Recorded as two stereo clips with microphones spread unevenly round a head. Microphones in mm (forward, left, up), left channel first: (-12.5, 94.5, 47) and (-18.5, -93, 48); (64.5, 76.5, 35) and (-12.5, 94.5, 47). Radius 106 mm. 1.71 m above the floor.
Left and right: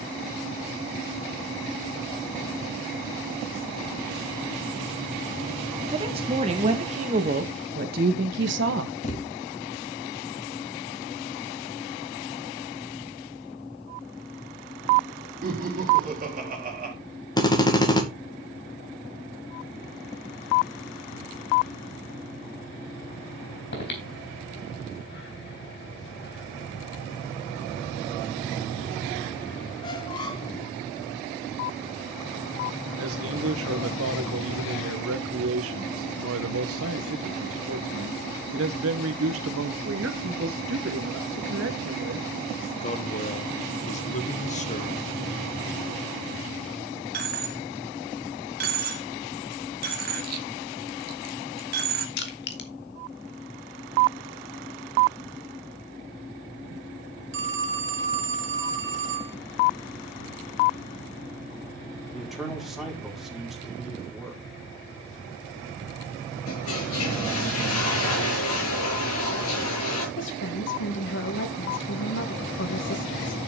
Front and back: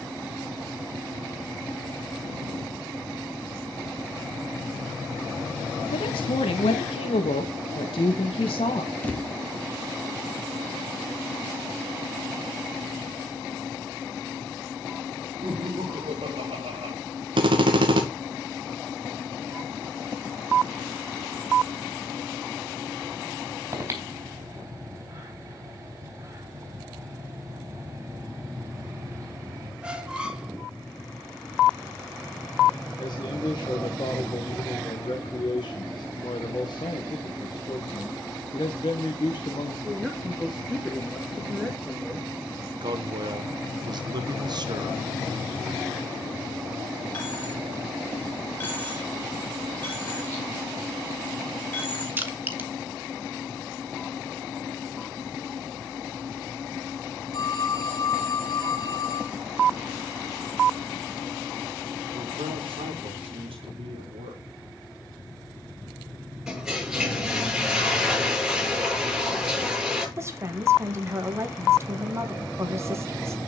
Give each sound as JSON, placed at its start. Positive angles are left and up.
{"t": 5.9, "sound": "a woman speaking", "azimuth_deg": -25, "distance_m": 2.5}
{"t": 9.0, "sound": "a thud", "azimuth_deg": 55, "distance_m": 1.3}
{"t": 15.4, "sound": "laughter", "azimuth_deg": -140, "distance_m": 2.5}
{"t": 17.4, "sound": "a drill", "azimuth_deg": 160, "distance_m": 2.0}
{"t": 23.7, "sound": "breathing", "azimuth_deg": 120, "distance_m": 4.0}
{"t": 29.8, "sound": "a squeak", "azimuth_deg": 130, "distance_m": 1.5}
{"t": 33.0, "sound": "a man speaking", "azimuth_deg": -75, "distance_m": 1.5}
{"t": 39.8, "sound": "a woman speaking", "azimuth_deg": -105, "distance_m": 2.5}
{"t": 42.7, "sound": "a man speaking", "azimuth_deg": 140, "distance_m": 1.5}
{"t": 47.1, "sound": "a dropped coin", "azimuth_deg": -95, "distance_m": 1.4}
{"t": 52.2, "sound": "crushing", "azimuth_deg": 110, "distance_m": 1.6}
{"t": 57.3, "sound": "a phone ringing", "azimuth_deg": -80, "distance_m": 1.3}
{"t": 62.1, "sound": "a man speaking", "azimuth_deg": 180, "distance_m": 3.5}
{"t": 66.5, "sound": "a toilet flushing", "azimuth_deg": 85, "distance_m": 7.0}
{"t": 70.2, "sound": "a woman speaking", "azimuth_deg": 110, "distance_m": 2.5}